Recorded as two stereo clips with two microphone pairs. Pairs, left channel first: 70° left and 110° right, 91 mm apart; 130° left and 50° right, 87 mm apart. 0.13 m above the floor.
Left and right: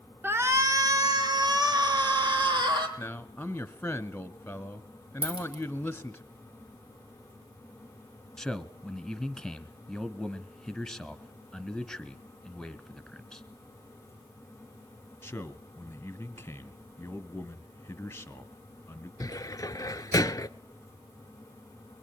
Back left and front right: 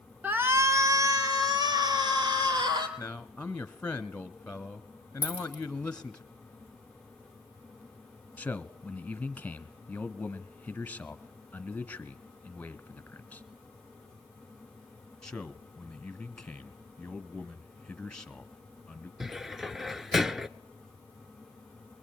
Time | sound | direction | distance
0.2 | a shout | 85° right | 1.6 m
3.0 | a man speaking | 80° left | 1.1 m
5.2 | a dropped coin | 120° right | 2.5 m
8.4 | a man speaking | 140° left | 1.0 m
15.2 | a man speaking | 60° left | 1.4 m
19.2 | a cupboard door | 40° left | 0.7 m